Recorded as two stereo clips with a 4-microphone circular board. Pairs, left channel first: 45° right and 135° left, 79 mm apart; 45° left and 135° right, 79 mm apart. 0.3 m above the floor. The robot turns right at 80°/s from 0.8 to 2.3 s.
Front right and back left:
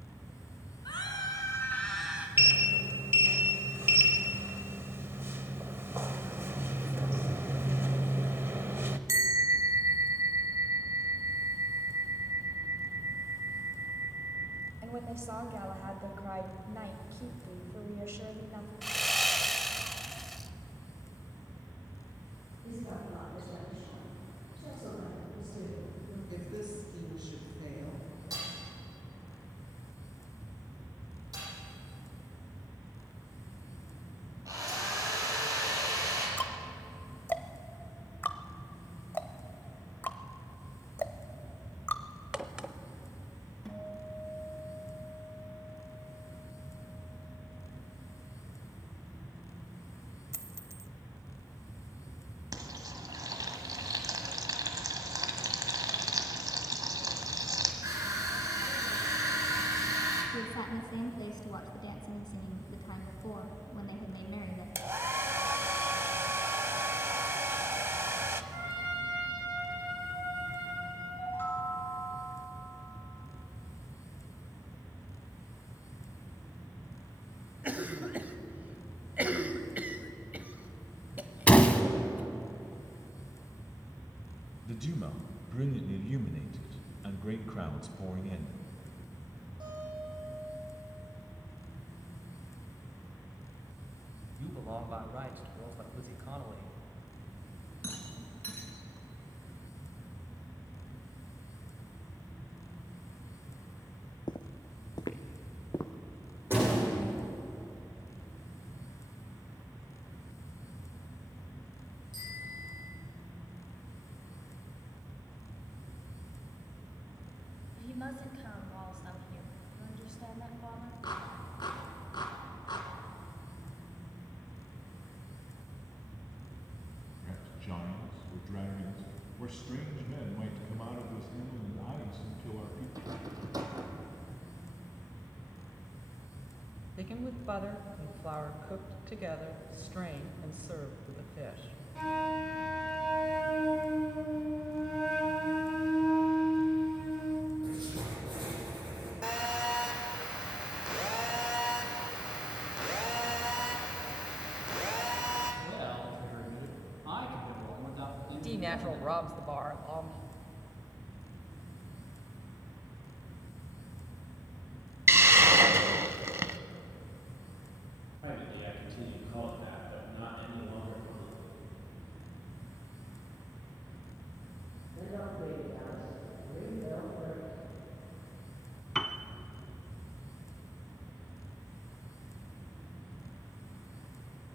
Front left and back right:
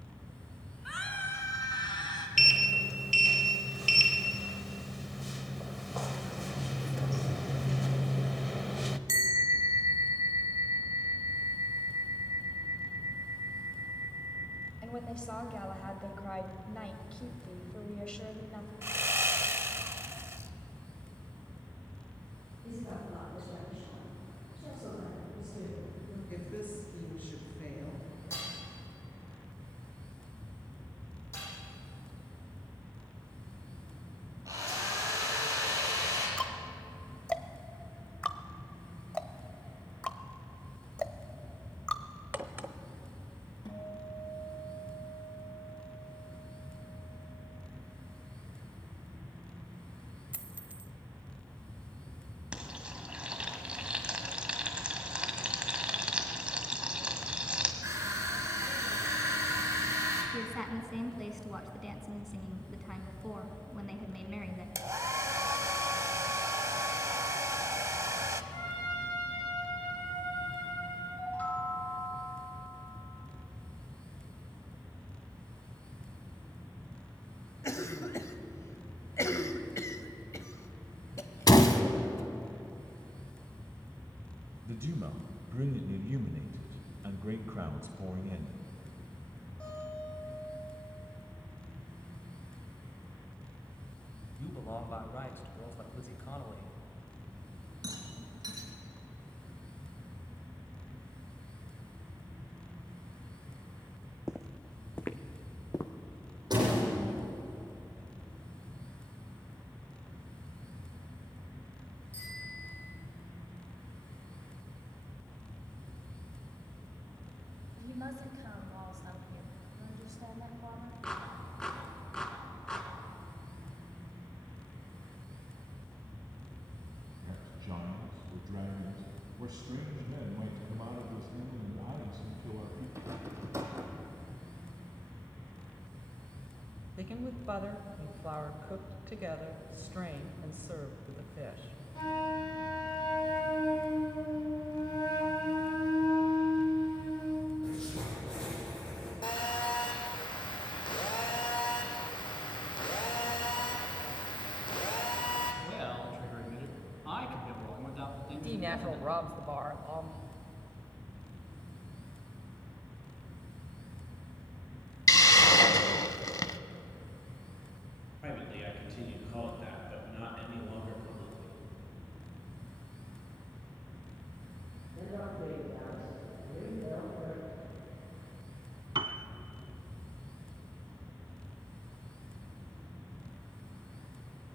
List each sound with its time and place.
0.8 s a scream: 45° right, 3.5 m; by 2.3 s 65° left, 3.5 m
2.4 s a sliding door: 135° left, 0.7 m
9.1 s a bell: 175° right, 0.6 m
14.8 s a woman speaking: 115° left, 1.7 m
18.8 s sawing: 130° right, 0.8 m
22.6 s a woman speaking: 145° left, 9.5 m
26.3 s a woman speaking: 110° left, 5.5 m
28.3 s hammering: 105° left, 8 m
34.5 s a drill: straight behind, 5 m
36.4 s ticking: 15° right, 0.9 m
42.3 s a crack: 160° right, 0.9 m
43.6 s a guitar: 40° left, 4.5 m
50.3 s a dropped coin: 165° left, 0.5 m
52.5 s frying: 150° left, 1.5 m
57.8 s crushing: 175° left, 3.5 m
60.3 s a woman speaking: 45° right, 2.5 m
64.8 s a hair dryer: 175° right, 0.8 m
68.5 s a trumpet: 80° left, 6 m
71.2 s a chime: 10° right, 1.8 m
77.6 s a cough: 75° left, 1.3 m
81.5 s a door slam: 25° left, 1.4 m
84.7 s a man speaking: 140° right, 1.0 m
89.6 s a guitar: 125° left, 10 m
94.4 s a man speaking: 85° left, 1.6 m
97.8 s a rattle: 110° right, 3.5 m
104.3 s footsteps: 55° right, 0.9 m; by 105.9 s 5° left, 1.5 m
106.5 s a door slam: 165° right, 8 m
112.1 s a bicycle bell: 115° left, 9 m
117.8 s a woman speaking: 150° right, 2 m
121.0 s a clap: 35° right, 2.5 m
127.2 s a man speaking: 130° right, 1.7 m
132.9 s a rattle: 170° left, 2 m
137.0 s a woman speaking: 175° right, 1.0 m
141.9 s a flute: 40° left, 3.5 m
147.6 s writing: 125° left, 8.5 m
149.2 s a phone buzzing: 60° left, 3.5 m
155.6 s a man speaking: 135° left, 3.5 m
158.3 s a woman speaking: 150° right, 0.9 m
165.1 s a hiss: 85° left, 0.7 m
168.2 s a man speaking: 130° left, 5.5 m
174.9 s a woman speaking: 165° left, 8.5 m
178.9 s a piano: 130° right, 0.9 m